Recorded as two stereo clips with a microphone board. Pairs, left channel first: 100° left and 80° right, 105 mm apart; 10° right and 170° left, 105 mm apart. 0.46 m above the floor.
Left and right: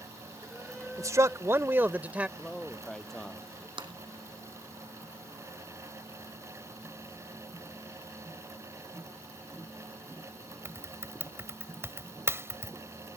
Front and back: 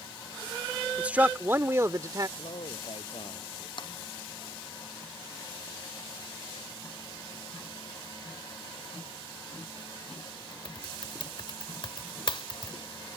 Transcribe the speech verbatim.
It struck one wheel of the detached low side car.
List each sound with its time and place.
1.0 s a man speaking: 115° right; by 2.3 s 150° right
2.4 s a man speaking: 15° left
3.8 s tapping: 45° right
10.7 s typing on a keyboard: 20° right